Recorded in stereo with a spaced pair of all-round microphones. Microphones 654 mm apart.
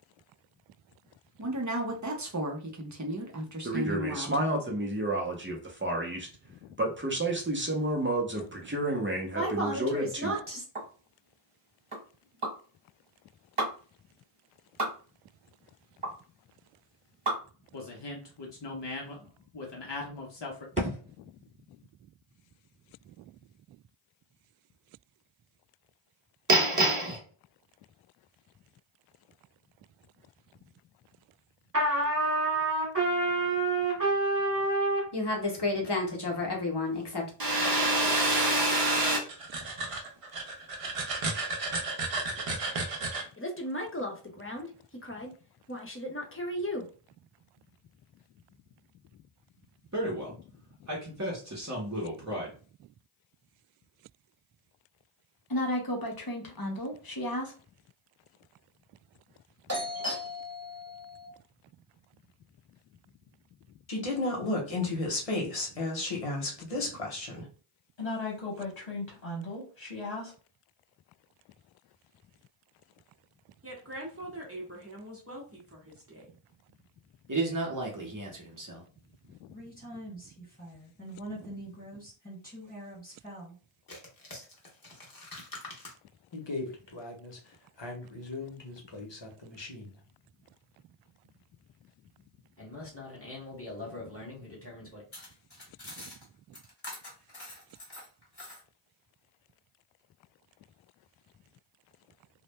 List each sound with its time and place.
1.4 s a woman speaking: 30° right (ahead or behind), 0.5 m
3.6 s a man speaking: 20° right (ahead or behind), 0.5 m
9.3 s a woman speaking: 20° right (ahead or behind), 1.1 m
10.8 s a pop: 50° right (ahead or behind), 1.3 m
17.7 s a man speaking: 45° left (ahead or behind), 0.6 m
20.8 s a thud: 10° right (ahead or behind), 1.3 m
26.5 s hammering: 30° right (ahead or behind), 0.6 m
31.7 s a trumpet: 60° right (ahead or behind), 1.2 m
35.1 s a woman speaking: 40° left (ahead or behind), 0.7 m
37.4 s a hair dryer: 35° right (ahead or behind), 0.6 m
39.3 s breathing: 60° right (ahead or behind), 0.6 m
43.4 s a woman speaking: 20° left (ahead or behind), 0.5 m
49.9 s a man speaking: 25° right (ahead or behind), 0.7 m
55.5 s a woman speaking: 35° left (ahead or behind), 0.6 m
59.7 s a doorbell: 25° right (ahead or behind), 0.8 m
63.9 s a woman speaking: 60° left (ahead or behind), 0.9 m
68.0 s a woman speaking: 75° left (ahead or behind), 0.9 m
73.6 s a woman speaking: 20° right (ahead or behind), 0.8 m
77.3 s a man speaking: 30° right (ahead or behind), 0.7 m
79.5 s a woman speaking: 15° left (ahead or behind), 1.3 m
83.9 s tearing paper: 35° left (ahead or behind), 0.7 m
86.3 s a man speaking: 45° left (ahead or behind), 0.7 m
92.6 s a man speaking: 20° left (ahead or behind), 1.1 m
95.1 s cutlery clinking: 40° left (ahead or behind), 0.8 m